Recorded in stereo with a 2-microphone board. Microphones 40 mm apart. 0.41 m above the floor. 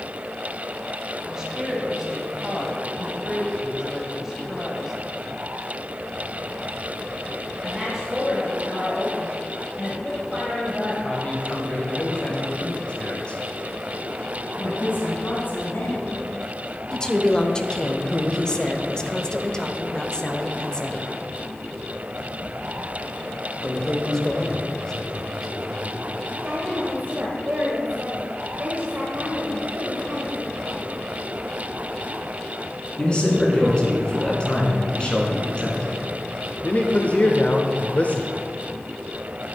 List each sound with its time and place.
1.2 s a woman speaking: 15° right (ahead or behind), 2.5 m
7.6 s a woman speaking: 10° right (ahead or behind), 2.5 m
11.0 s a man speaking: 30° left (ahead or behind), 2.5 m
14.6 s a woman speaking: 60° left (ahead or behind), 3.5 m
16.9 s a woman speaking: 20° left (ahead or behind), 1.0 m
23.6 s a man speaking: 10° left (ahead or behind), 1.3 m
26.4 s a woman speaking: 45° right (ahead or behind), 1.7 m
33.0 s a man speaking: 25° left (ahead or behind), 3.5 m
36.6 s a man speaking: 40° left (ahead or behind), 0.9 m